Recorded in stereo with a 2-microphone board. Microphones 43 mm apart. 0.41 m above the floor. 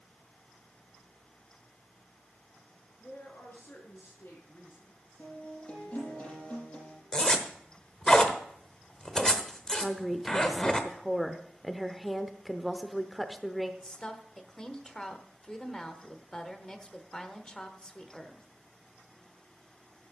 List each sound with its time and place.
3.0 s a woman speaking: 55° left (ahead or behind), 4.5 m
5.2 s a guitar: 35° left (ahead or behind), 7 m
7.1 s a zipper: 20° left (ahead or behind), 1.1 m
9.8 s a woman speaking: centre (ahead or behind), 0.7 m
13.8 s a woman speaking: 20° left (ahead or behind), 1.2 m